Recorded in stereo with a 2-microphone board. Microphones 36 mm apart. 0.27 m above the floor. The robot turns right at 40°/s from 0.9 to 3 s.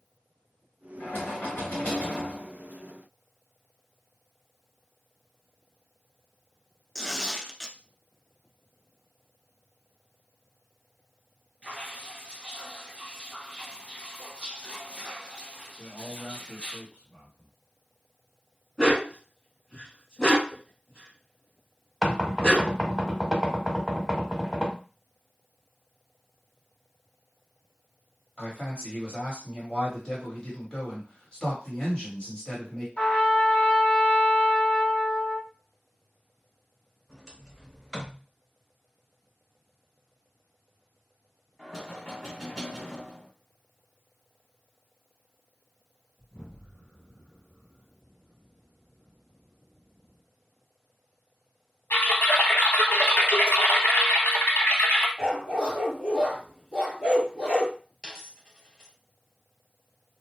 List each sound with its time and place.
1.0 s knocking: 85° left, 1.7 m; by 2.5 s 140° left, 1.7 m
7.0 s tearing paper: 5° right (ahead or behind), 0.7 m
11.6 s dripping: 30° right (ahead or behind), 2.5 m
15.8 s a man speaking: 35° left (ahead or behind), 1.6 m
18.8 s a dog barking: 15° left (ahead or behind), 0.9 m
22.0 s knocking: 5° right (ahead or behind), 0.9 m
28.4 s a man speaking: 20° left (ahead or behind), 1.5 m
33.0 s a trumpet: 25° left (ahead or behind), 1.6 m
37.1 s a sliding door: 10° left (ahead or behind), 1.3 m
41.6 s knocking: 5° right (ahead or behind), 1.9 m
46.2 s an explosion: 20° right (ahead or behind), 2 m
51.9 s typing on a keyboard: 50° left (ahead or behind), 0.8 m
55.2 s a dog barking: 20° right (ahead or behind), 2 m
58.0 s a dropped coin: centre (ahead or behind), 2 m